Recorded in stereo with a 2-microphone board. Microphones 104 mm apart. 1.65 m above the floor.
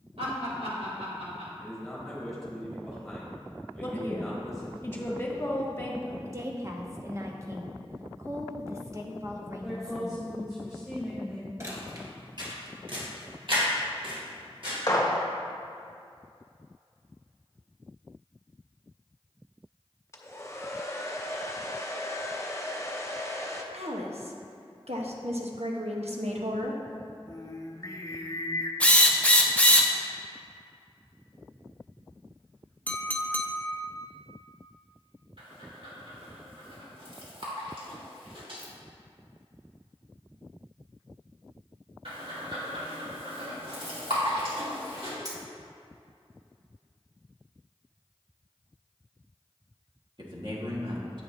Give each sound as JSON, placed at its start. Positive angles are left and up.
{"t": 0.2, "sound": "laughter", "side_deg": -75, "distance_m": 3.0}
{"t": 1.6, "sound": "a man speaking", "side_deg": 0, "distance_m": 3.0}
{"t": 3.8, "sound": "a woman speaking", "side_deg": 20, "distance_m": 1.5}
{"t": 6.2, "sound": "a woman speaking", "side_deg": -30, "distance_m": 1.0}
{"t": 9.6, "sound": "a woman speaking", "side_deg": -5, "distance_m": 2.5}
{"t": 11.6, "sound": "footsteps", "side_deg": -25, "distance_m": 1.7}
{"t": 14.9, "sound": "a gunshot", "side_deg": 35, "distance_m": 1.1}
{"t": 20.1, "sound": "a hair dryer", "side_deg": 30, "distance_m": 0.7}
{"t": 23.7, "sound": "a woman speaking", "side_deg": -80, "distance_m": 1.0}
{"t": 27.3, "sound": "singing", "side_deg": 35, "distance_m": 0.6}
{"t": 28.8, "sound": "a drill", "side_deg": 15, "distance_m": 0.7}
{"t": 32.9, "sound": "a clink", "side_deg": 15, "distance_m": 0.6}
{"t": 35.4, "sound": "breathing", "side_deg": -60, "distance_m": 2.0}
{"t": 42.0, "sound": "breathing", "side_deg": -60, "distance_m": 3.0}
{"t": 45.2, "sound": "keys jangling", "side_deg": -35, "distance_m": 1.3}
{"t": 50.2, "sound": "a man speaking", "side_deg": -50, "distance_m": 1.6}